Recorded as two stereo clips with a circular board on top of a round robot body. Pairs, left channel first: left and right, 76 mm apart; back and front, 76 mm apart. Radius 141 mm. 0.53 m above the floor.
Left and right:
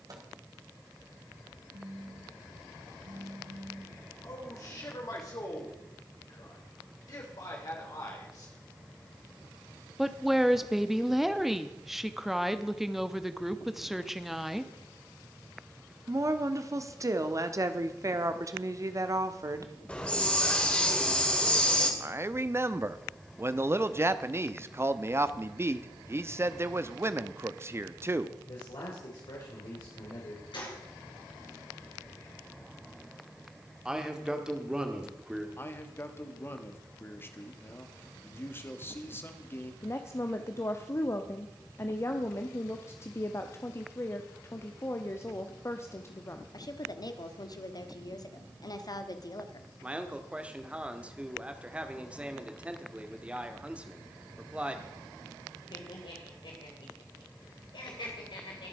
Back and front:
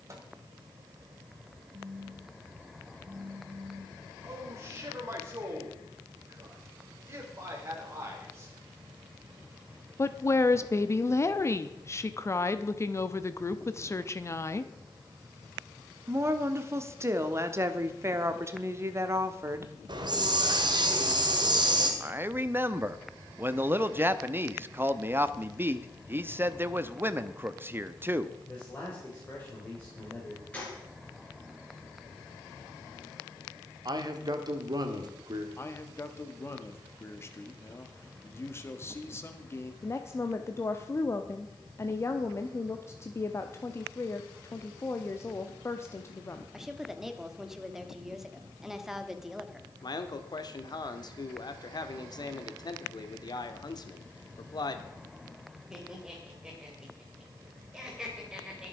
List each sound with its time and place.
0.1 s a microwave: 50° right, 2 m
1.7 s a phone buzzing: 95° right, 5 m
4.2 s a man speaking: 55° left, 3.5 m
10.0 s a woman speaking: 175° right, 1.0 m
16.1 s a woman speaking: 50° right, 1.2 m
19.9 s a hiss: 15° left, 1.9 m
22.0 s a man speaking: 50° right, 0.9 m
28.5 s a man speaking: 115° left, 3.5 m
30.5 s a gunshot: 105° left, 4 m
33.9 s a man speaking: 10° right, 1.8 m
35.6 s a man speaking: 140° left, 1.7 m
39.8 s a woman speaking: 135° left, 1.0 m
46.5 s a woman speaking: 85° left, 1.5 m
49.8 s a man speaking: 165° right, 1.6 m
55.7 s laughter: 80° left, 2.5 m